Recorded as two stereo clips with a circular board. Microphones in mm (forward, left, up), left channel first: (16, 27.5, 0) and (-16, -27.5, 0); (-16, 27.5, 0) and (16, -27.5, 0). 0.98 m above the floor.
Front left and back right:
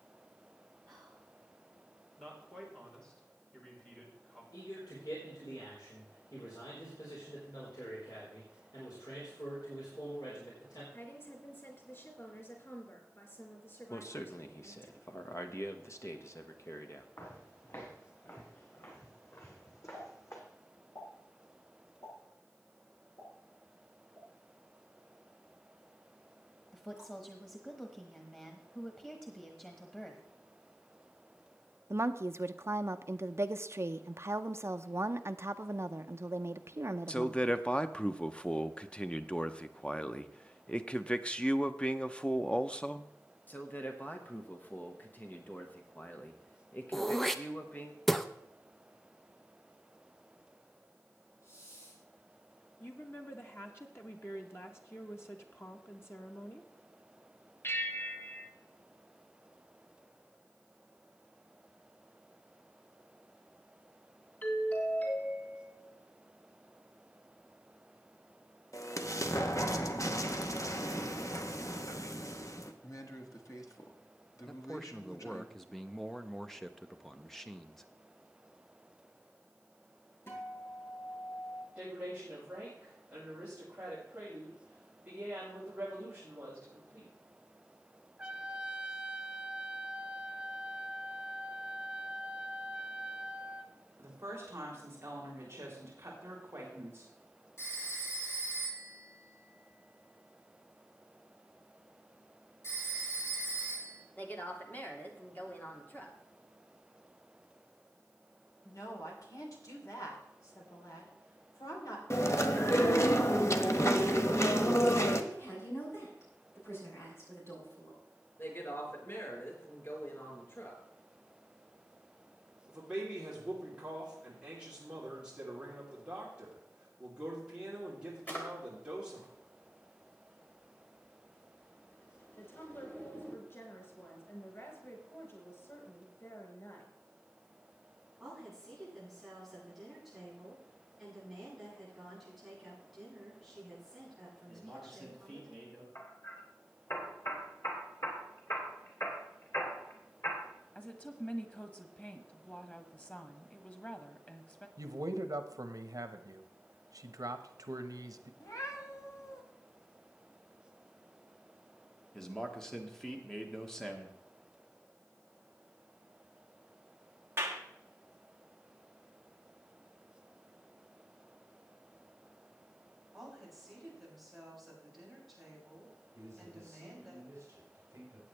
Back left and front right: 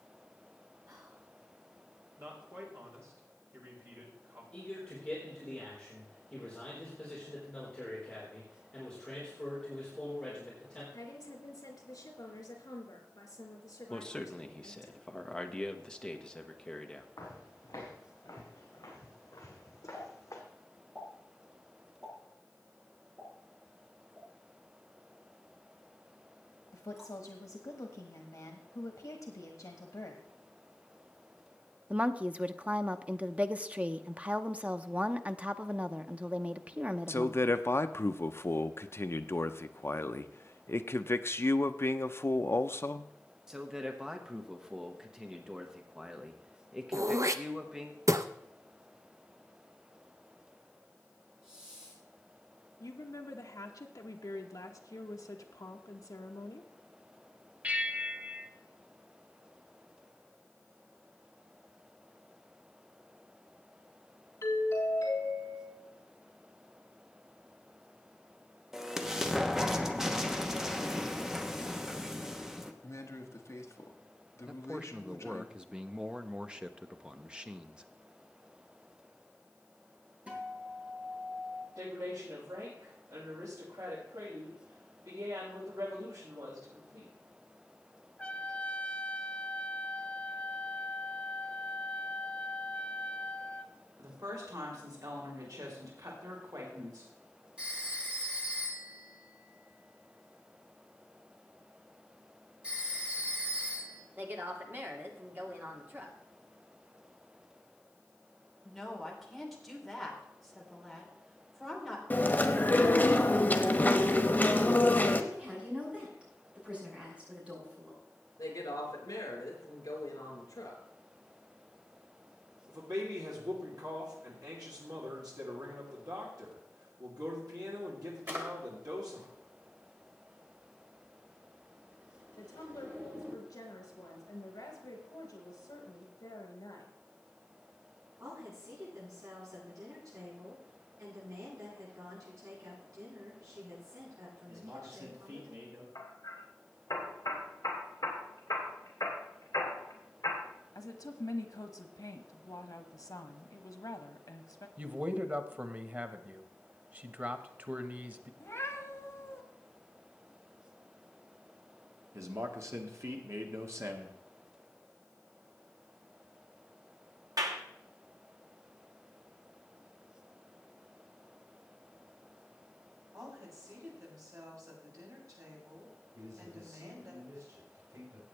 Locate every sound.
0.9 s whispering: 20° right, 8 m
2.2 s a man speaking: 20° right, 3.5 m
4.5 s a man speaking: 45° left, 4 m
10.9 s a woman speaking: 105° left, 4 m
13.9 s a man speaking: 45° left, 1.1 m
17.2 s footsteps: 100° left, 4.5 m; by 20.4 s 90° left, 2.5 m
19.9 s a pop: 25° left, 7 m
26.7 s a woman speaking: 125° left, 1.3 m
31.9 s a woman speaking: 115° right, 0.5 m
37.1 s a man speaking: 125° left, 0.6 m
43.5 s a man speaking: 15° left, 1.0 m
46.9 s throat clearing: 25° right, 0.6 m
51.4 s a hiss: 20° left, 6 m
52.8 s a woman speaking: 105° left, 1.0 m
57.6 s a bell: 10° left, 0.9 m
64.4 s a doorbell: 110° left, 2.5 m
68.7 s an explosion: 25° left, 0.9 m
72.8 s a man speaking: 85° left, 1.4 m
74.5 s a man speaking: 15° right, 0.6 m
80.3 s a guitar: 10° left, 3 m
81.8 s a woman speaking: 45° right, 5.5 m
88.2 s a trumpet: 175° left, 0.9 m
94.0 s a woman speaking: 75° right, 3 m
97.6 s a phone ringing: 15° left, 7 m
104.2 s a woman speaking: 5° right, 2 m
108.7 s a woman speaking: 30° left, 3 m
112.1 s chewing: 65° left, 1.0 m
115.3 s a woman speaking: 10° left, 7 m
118.4 s a woman speaking: 105° left, 4.5 m
122.7 s a man speaking: 45° right, 3 m
128.3 s a drawer: 5° right, 2 m
132.4 s a woman speaking: 105° left, 4.5 m
138.2 s a woman speaking: 30° right, 7 m
144.5 s a man speaking: 25° right, 6.5 m
145.9 s hammering: 95° left, 3 m
150.8 s a woman speaking: 125° left, 1.4 m
154.8 s a man speaking: 120° right, 1.0 m
158.4 s a cat meowing: 80° left, 1.4 m
162.1 s a man speaking: 20° right, 1.6 m
167.4 s a clap: 70° right, 1.4 m
173.1 s a woman speaking: 30° right, 6.5 m
176.1 s a man speaking: 80° right, 3 m